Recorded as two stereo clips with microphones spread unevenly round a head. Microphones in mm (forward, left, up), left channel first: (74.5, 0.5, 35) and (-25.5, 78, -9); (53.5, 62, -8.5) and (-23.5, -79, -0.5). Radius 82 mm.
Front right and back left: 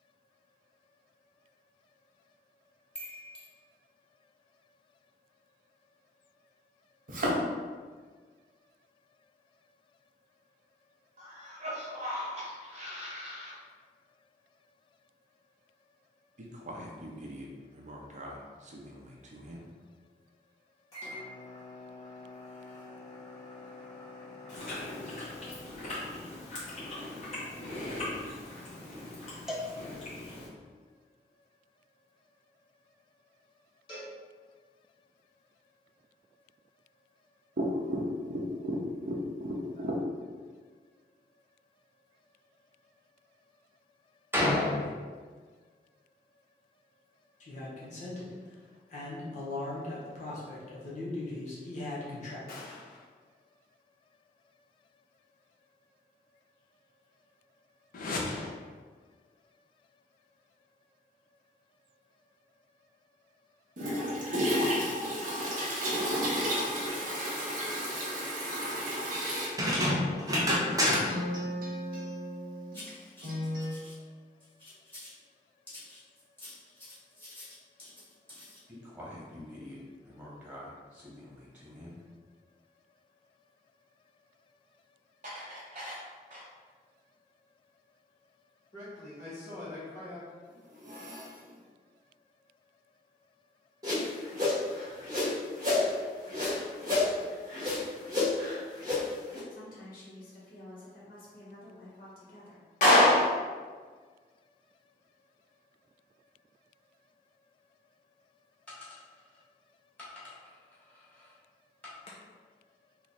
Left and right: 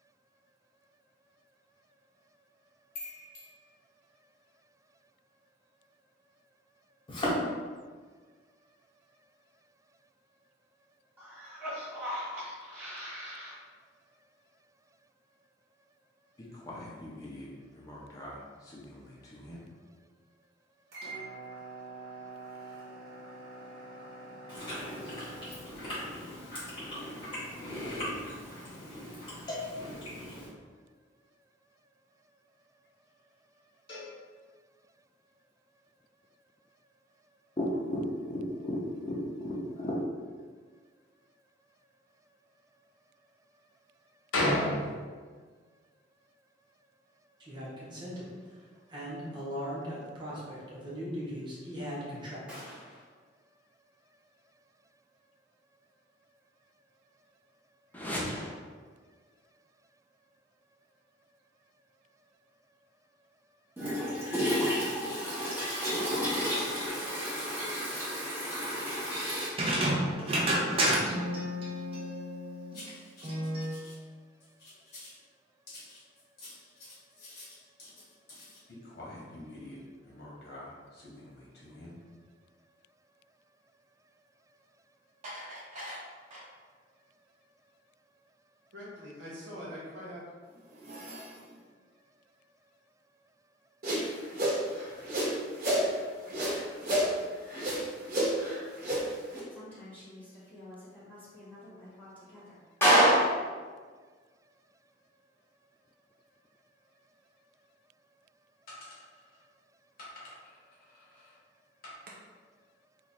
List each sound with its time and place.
3.0 s a chime: 60° left, 1.0 m
7.1 s a thud: 120° left, 0.8 m
11.2 s a cough: 160° left, 1.6 m
16.4 s a man speaking: 130° left, 0.5 m
20.9 s a microwave: 110° right, 1.1 m
24.5 s chewing: straight ahead, 1.8 m
29.5 s a cowbell: 95° left, 0.5 m
33.9 s a cowbell: 5° left, 1.8 m
37.6 s tapping: 130° left, 0.6 m
44.3 s a door slam: 65° left, 0.8 m
47.4 s a man speaking: 65° right, 1.0 m
52.5 s a gunshot: 35° right, 1.0 m
57.9 s a whoosh: 20° right, 0.6 m
63.8 s a toilet flushing: 165° left, 0.8 m
69.6 s a rattle: 175° right, 0.6 m
71.0 s a guitar: 170° right, 0.9 m
72.7 s writing: 35° left, 1.7 m
78.7 s a man speaking: 75° left, 1.1 m
85.2 s dishes clattering: 170° right, 0.9 m
88.7 s a man speaking: 110° right, 1.1 m
90.4 s a zipper: 165° right, 0.6 m
93.8 s a whoosh: 160° right, 1.1 m
99.5 s a woman speaking: 20° right, 1.5 m
102.8 s a clap: 15° right, 1.4 m
108.7 s a dropped coin: 30° left, 1.2 m
112.1 s chopping: 95° right, 0.6 m